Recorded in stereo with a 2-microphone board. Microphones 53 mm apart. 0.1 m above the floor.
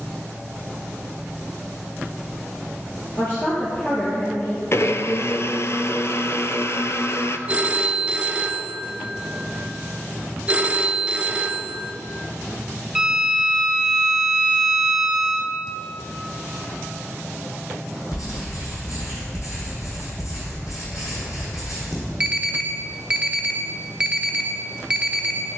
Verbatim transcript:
Watch out, the powder enemy.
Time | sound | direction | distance
3.2 | a woman speaking | 40° left (ahead or behind) | 2.5 m
4.7 | a blender | 55° left (ahead or behind) | 0.5 m
7.5 | a phone ringing | 25° right (ahead or behind) | 0.7 m
12.9 | a violin | 5° right (ahead or behind) | 0.7 m
18.1 | writing | 75° left (ahead or behind) | 3.5 m
22.2 | an alarm | 15° right (ahead or behind) | 0.9 m